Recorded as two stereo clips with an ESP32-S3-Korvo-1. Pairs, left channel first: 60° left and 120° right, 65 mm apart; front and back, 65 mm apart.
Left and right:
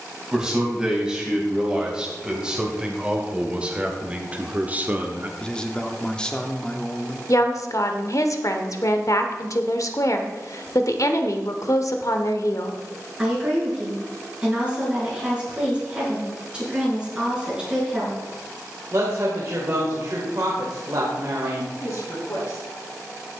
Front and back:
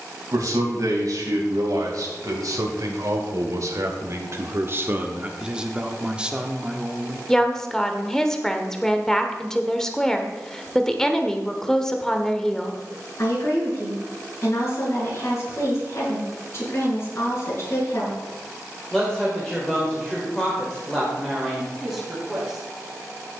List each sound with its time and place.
0.3 s a man speaking: 160° left, 4 m; by 5.3 s 145° right, 1.1 m
5.4 s a man speaking: 125° left, 1.3 m
7.3 s a woman speaking: 80° left, 1.2 m
13.2 s a woman speaking: 45° right, 6 m
18.9 s a woman speaking: 80° right, 2.5 m
21.7 s a woman speaking: 95° left, 5.5 m